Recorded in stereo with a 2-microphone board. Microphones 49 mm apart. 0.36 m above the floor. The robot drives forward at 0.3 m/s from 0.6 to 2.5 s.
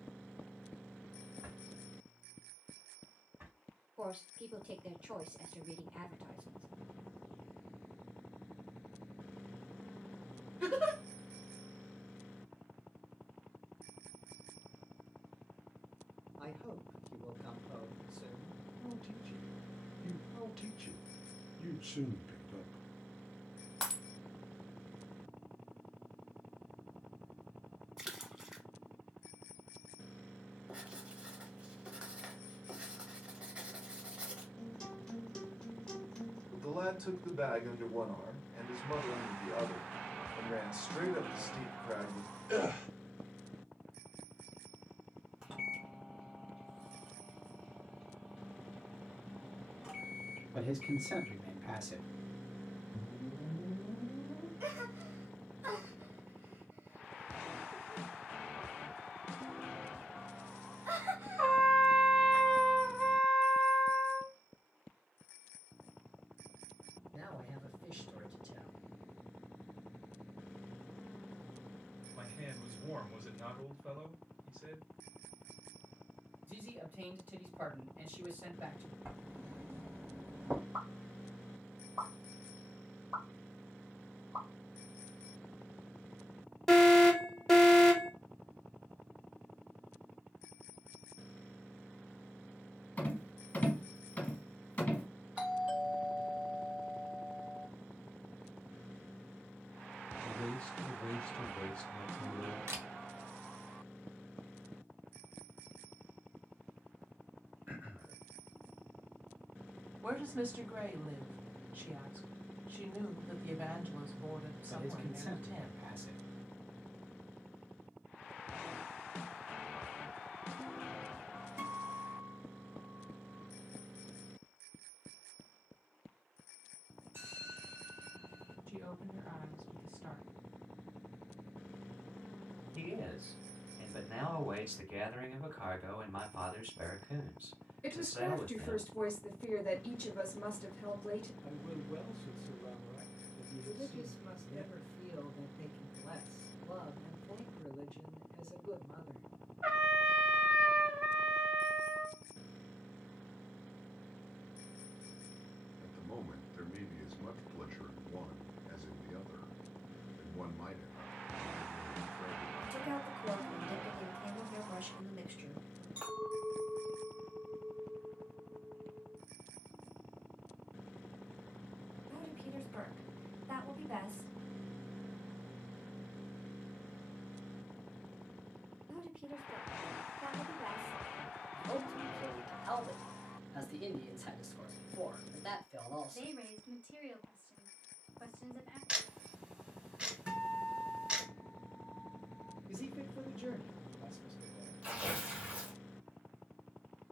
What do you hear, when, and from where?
1.4 s a drawer: 60° right (ahead or behind), 1.2 m; by 3.6 s 50° right (ahead or behind), 1.3 m
4.0 s a woman speaking: 25° right (ahead or behind), 0.9 m
10.6 s a giggle: 25° right (ahead or behind), 1.5 m
16.4 s a man speaking: 20° right (ahead or behind), 0.9 m
18.8 s a man speaking: 5° right (ahead or behind), 1.4 m
20.3 s a man speaking: 10° right (ahead or behind), 1.0 m
23.8 s breaking glass: 5° left (ahead or behind), 0.6 m
28.0 s a splash: 10° right (ahead or behind), 0.6 m
30.7 s writing: 25° right (ahead or behind), 0.6 m
34.6 s a guitar: 10° left (ahead or behind), 0.9 m
36.5 s a man speaking: 25° right (ahead or behind), 1.1 m
42.5 s a gasp: 30° right (ahead or behind), 1.3 m
45.4 s a microwave: 20° right (ahead or behind), 0.9 m
50.5 s a man speaking: 15° right (ahead or behind), 1.1 m
52.9 s a whoosh: 35° left (ahead or behind), 0.6 m
54.6 s a gasp: 55° right (ahead or behind), 0.8 m
61.4 s a trumpet: centre (ahead or behind), 0.6 m
67.1 s a man speaking: 15° right (ahead or behind), 1.9 m
72.1 s a man speaking: 25° right (ahead or behind), 1.5 m
76.5 s a man speaking: 40° right (ahead or behind), 1.9 m
79.0 s writing: 55° right (ahead or behind), 1.5 m
80.7 s a pop: 25° right (ahead or behind), 1.8 m
86.7 s an alarm: 5° left (ahead or behind), 0.8 m
93.0 s a rattle: 30° left (ahead or behind), 0.9 m
95.4 s a doorbell: 25° right (ahead or behind), 2 m
100.2 s a man speaking: 25° left (ahead or behind), 1.1 m
102.7 s a camera shutter: 70° right (ahead or behind), 0.6 m
107.7 s throat clearing: 40° right (ahead or behind), 2.0 m
110.0 s a woman speaking: 40° right (ahead or behind), 1.7 m
114.7 s a man speaking: 45° right (ahead or behind), 1.4 m
121.6 s a guitar: 80° right, 1.0 m
127.1 s a bell: 55° right (ahead or behind), 1.6 m
128.7 s a woman speaking: 45° right (ahead or behind), 1.8 m
132.7 s a man speaking: 35° right (ahead or behind), 1.5 m
137.8 s a woman speaking: 30° left (ahead or behind), 1.1 m
141.4 s a man speaking: 10° left (ahead or behind), 1.2 m
143.6 s a man speaking: 20° left (ahead or behind), 1.0 m
149.6 s a trumpet: 45° right (ahead or behind), 1.9 m
155.8 s a man speaking: 25° right (ahead or behind), 0.8 m
162.6 s a woman speaking: 35° right (ahead or behind), 1.3 m
166.0 s a clink: 35° right (ahead or behind), 1.2 m
172.1 s a woman speaking: 45° right (ahead or behind), 1.9 m
178.9 s a woman speaking: 25° right (ahead or behind), 0.8 m
181.6 s a man speaking: centre (ahead or behind), 1.1 m
186.1 s a woman speaking: 35° right (ahead or behind), 1.8 m
188.9 s ticking: 20° right (ahead or behind), 0.5 m
190.3 s a guitar: 25° right (ahead or behind), 1.8 m
192.7 s a man speaking: 20° right (ahead or behind), 0.9 m
194.8 s tearing paper: 30° right (ahead or behind), 1.0 m